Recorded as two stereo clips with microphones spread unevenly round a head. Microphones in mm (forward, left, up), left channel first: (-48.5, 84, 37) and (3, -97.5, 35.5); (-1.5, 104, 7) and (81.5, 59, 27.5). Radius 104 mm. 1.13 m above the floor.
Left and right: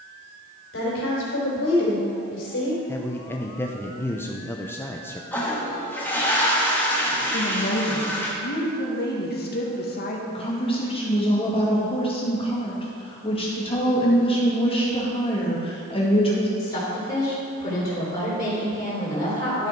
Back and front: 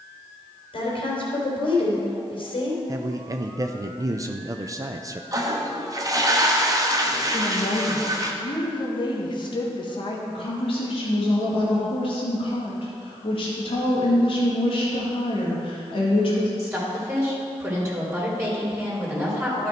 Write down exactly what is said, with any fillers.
That accounts for the bleeding, you see? Have we any definite news from the other side, sir? In a moment, a beautiful lady stood beside The me. conversation was all about a horse and cart, which the tall Englishman wished to hire, and which was Stump the fish, put into a buttered baking pan with enough hot water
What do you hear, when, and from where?
0.7 s a woman speaking: 125° left, 3.5 m
2.9 s a man speaking: 30° left, 0.5 m
5.3 s a toilet flushing: 25° left, 1.2 m
7.3 s a woman speaking: 140° left, 1.6 m
10.3 s a woman speaking: 165° left, 2 m
16.6 s a woman speaking: 45° left, 3 m